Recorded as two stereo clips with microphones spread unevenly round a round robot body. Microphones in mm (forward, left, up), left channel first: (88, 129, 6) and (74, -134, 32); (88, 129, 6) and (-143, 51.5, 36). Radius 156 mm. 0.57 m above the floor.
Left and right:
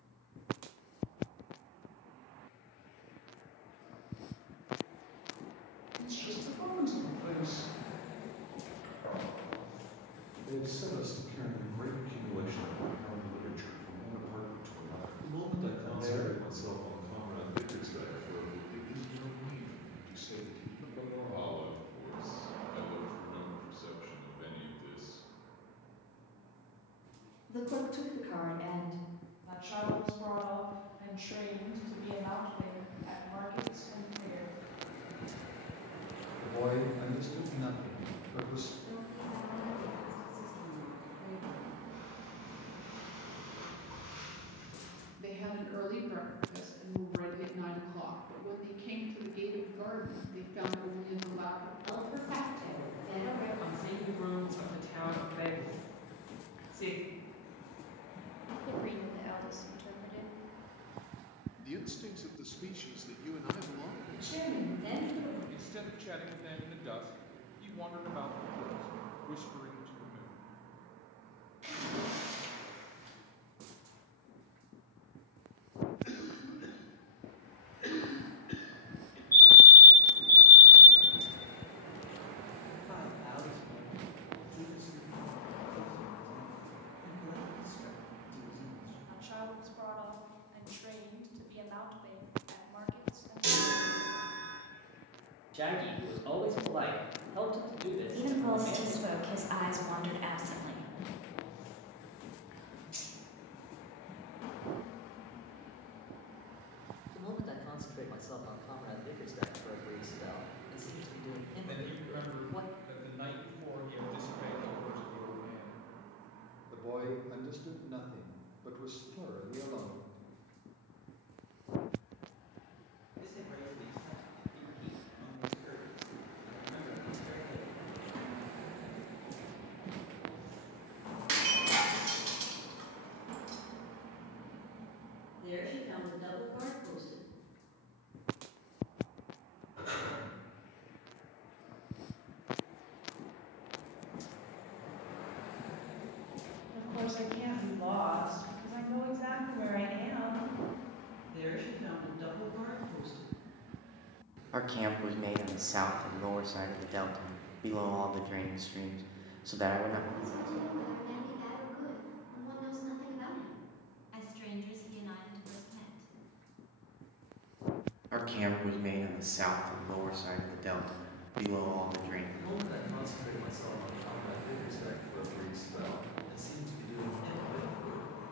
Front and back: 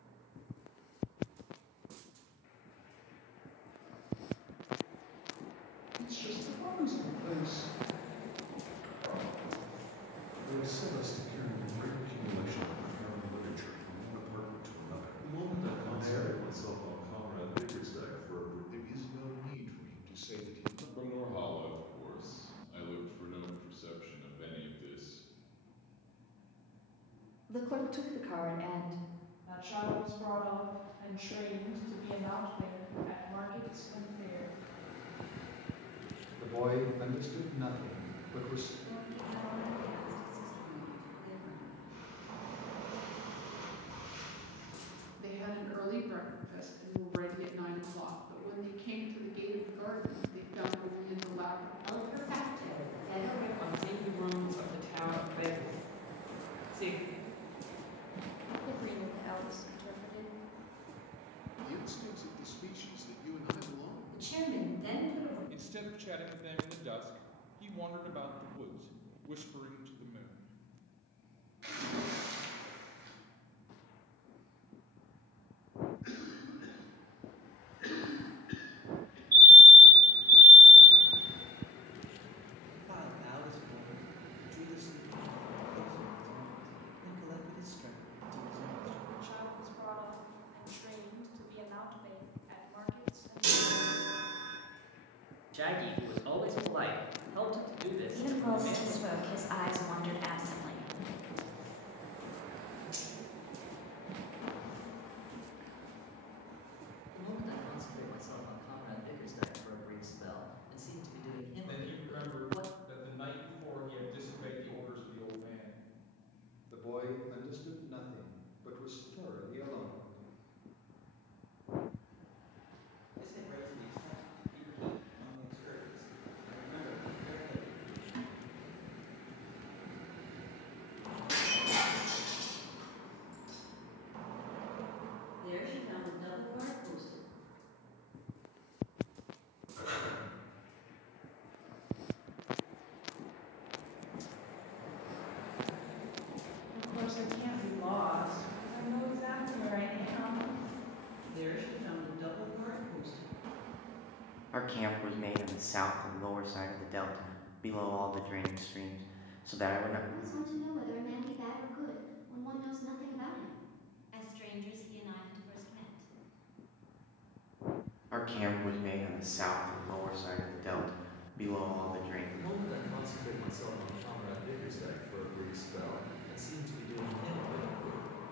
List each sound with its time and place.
6.0 s a man speaking: 100° right, 2.5 m
8.8 s a gunshot: 155° left, 2 m
10.5 s a man speaking: 175° right, 1.3 m
15.2 s a man speaking: 45° right, 1.5 m
18.7 s a man speaking: 60° left, 1.4 m
21.0 s a man speaking: 65° left, 1.2 m
27.5 s a woman speaking: 105° left, 1.1 m
29.5 s a woman speaking: 125° right, 2 m
36.4 s a man speaking: 115° left, 1.9 m
38.8 s a woman speaking: 175° left, 1.7 m
41.9 s breathing: 165° right, 3 m
45.2 s a woman speaking: 150° right, 0.9 m
51.8 s a woman speaking: 165° right, 3 m
53.6 s a woman speaking: 125° left, 1.4 m
58.7 s a woman speaking: 65° left, 0.9 m
61.6 s a man speaking: 5° left, 0.8 m
64.1 s a woman speaking: 165° right, 1.6 m
65.5 s a man speaking: 170° left, 0.6 m
71.6 s a splash: 150° right, 0.8 m
76.0 s a cough: 30° left, 1.8 m
79.3 s a fire alarm: 175° right, 2 m
82.9 s a man speaking: 155° left, 0.9 m
89.1 s a woman speaking: 125° right, 0.9 m
93.4 s a chime: 145° right, 0.6 m
95.5 s a man speaking: 165° right, 1.0 m
98.1 s a woman speaking: 50° right, 1.0 m
102.9 s keys jangling: 175° left, 1.6 m
107.2 s a man speaking: 20° left, 1.5 m
111.6 s a man speaking: 40° right, 1.5 m
116.7 s a man speaking: 20° right, 0.9 m
123.2 s a man speaking: 145° left, 1.6 m
128.2 s a snare drum: 160° right, 0.7 m
131.3 s breaking glass: 90° right, 1.2 m
135.4 s a woman speaking: 135° right, 1.7 m
139.8 s breathing: 165° right, 3 m
146.7 s a woman speaking: 40° right, 1.6 m
151.3 s a woman speaking: 150° right, 3 m
154.5 s a man speaking: 30° right, 0.6 m
160.1 s a woman speaking: 140° right, 2.5 m
164.1 s a woman speaking: 75° left, 2 m
168.1 s a man speaking: 55° right, 0.9 m
172.3 s a man speaking: 75° left, 2 m